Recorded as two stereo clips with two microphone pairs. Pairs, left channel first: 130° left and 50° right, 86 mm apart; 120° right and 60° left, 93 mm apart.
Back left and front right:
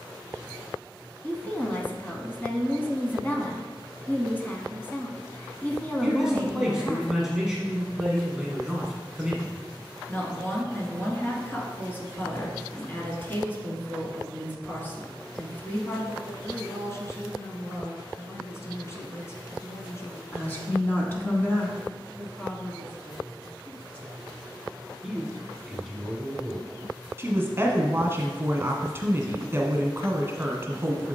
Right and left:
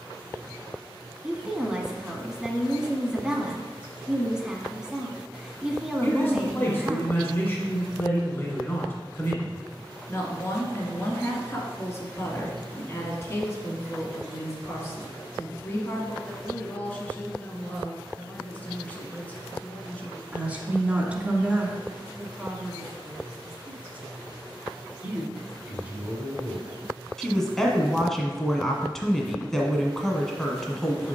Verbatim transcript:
You feel, I suppose, that in losing Isabella, you lose half of yourself. You feel a void in place where imagination you can play later on. Come in. Not one and one half cupfuls of butter, and add a tablespoonful of minced parsley, and three hard Ask me not to come back. She was ever watching for an opportunity that would encourage her to hope for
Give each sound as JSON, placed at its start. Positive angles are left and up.
{"t": 1.2, "sound": "a woman speaking", "azimuth_deg": 125, "distance_m": 1.2}
{"t": 6.0, "sound": "a man speaking", "azimuth_deg": -125, "distance_m": 1.4}
{"t": 10.1, "sound": "a woman speaking", "azimuth_deg": -170, "distance_m": 2.0}
{"t": 16.2, "sound": "a woman speaking", "azimuth_deg": 175, "distance_m": 1.5}
{"t": 20.3, "sound": "a woman speaking", "azimuth_deg": 105, "distance_m": 1.4}
{"t": 22.2, "sound": "a woman speaking", "azimuth_deg": 90, "distance_m": 1.2}
{"t": 25.0, "sound": "a man speaking", "azimuth_deg": 35, "distance_m": 1.0}
{"t": 27.2, "sound": "a woman speaking", "azimuth_deg": -35, "distance_m": 1.1}